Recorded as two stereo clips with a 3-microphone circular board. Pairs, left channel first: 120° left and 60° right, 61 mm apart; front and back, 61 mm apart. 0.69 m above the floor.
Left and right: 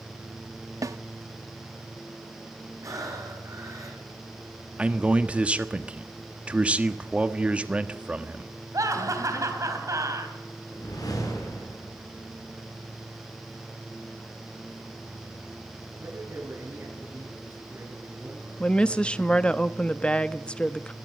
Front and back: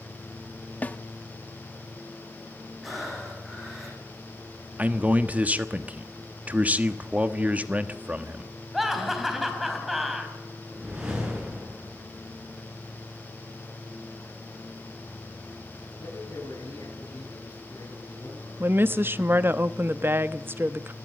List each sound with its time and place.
0.8 s a snare drum: 60° right, 0.6 m
2.8 s breathing: 90° right, 5.5 m
4.8 s a man speaking: 120° right, 1.2 m
8.7 s laughter: 90° right, 4 m
10.7 s a whoosh: 105° left, 9 m
16.0 s a man speaking: 10° right, 6 m
18.6 s a woman speaking: straight behind, 0.6 m